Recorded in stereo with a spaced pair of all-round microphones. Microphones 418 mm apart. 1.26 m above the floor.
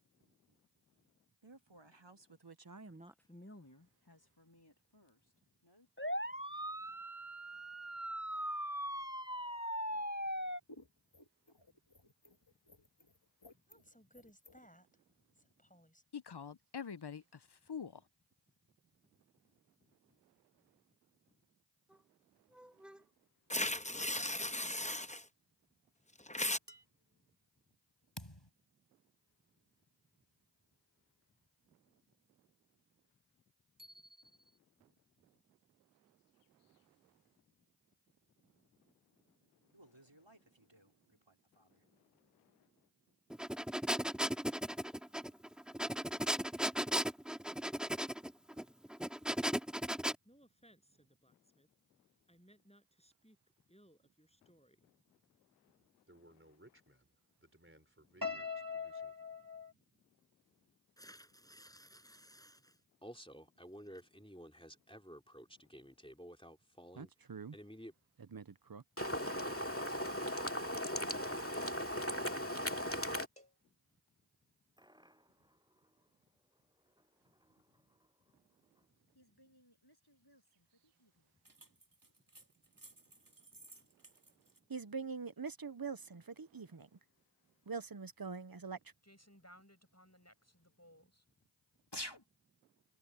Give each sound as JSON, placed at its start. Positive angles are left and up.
{"t": 1.4, "sound": "a woman speaking", "side_deg": -85}
{"t": 6.0, "sound": "a siren", "side_deg": 25}
{"t": 10.7, "sound": "scissors", "side_deg": 65}
{"t": 13.7, "sound": "a woman speaking", "side_deg": 20}
{"t": 16.1, "sound": "a woman speaking", "side_deg": 65}
{"t": 21.9, "sound": "a squeak", "side_deg": 0}
{"t": 23.5, "sound": "tearing paper", "side_deg": 15}
{"t": 26.7, "sound": "dishes clattering", "side_deg": -65}
{"t": 28.2, "sound": "a thud", "side_deg": 75}
{"t": 33.8, "sound": "a bicycle bell", "side_deg": -70}
{"t": 39.7, "sound": "a man speaking", "side_deg": -80}
{"t": 43.3, "sound": "breathing", "side_deg": 0}
{"t": 50.2, "sound": "a woman speaking", "side_deg": 15}
{"t": 56.1, "sound": "a man speaking", "side_deg": -25}
{"t": 58.2, "sound": "a piano", "side_deg": -50}
{"t": 61.0, "sound": "tearing paper", "side_deg": 10}
{"t": 63.0, "sound": "a man speaking", "side_deg": 10}
{"t": 67.0, "sound": "a man speaking", "side_deg": -55}
{"t": 69.0, "sound": "boiling", "side_deg": 30}
{"t": 73.4, "sound": "a cowbell", "side_deg": 15}
{"t": 74.8, "sound": "a dropped coin", "side_deg": -10}
{"t": 79.2, "sound": "a woman speaking", "side_deg": 60}
{"t": 81.5, "sound": "keys jangling", "side_deg": -50}
{"t": 84.7, "sound": "a woman speaking", "side_deg": -55}
{"t": 89.0, "sound": "a woman speaking", "side_deg": 35}
{"t": 91.9, "sound": "a gunshot", "side_deg": 65}